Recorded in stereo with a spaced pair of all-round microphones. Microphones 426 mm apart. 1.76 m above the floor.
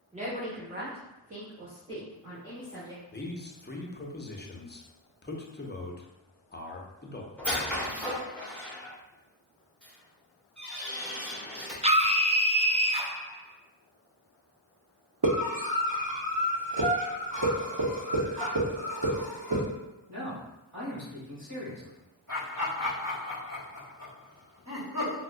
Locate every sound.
0.1 s a woman speaking: 15° right (ahead or behind), 1.2 m; by 3.0 s 5° right (ahead or behind), 2.5 m
3.1 s a man speaking: 25° left (ahead or behind), 0.5 m
7.4 s a squeak: centre (ahead or behind), 0.7 m
11.8 s a scream: 15° right (ahead or behind), 0.5 m
15.2 s a scream: 55° right (ahead or behind), 0.8 m
20.1 s a man speaking: 35° right (ahead or behind), 1.6 m
22.3 s laughter: 35° right (ahead or behind), 1.4 m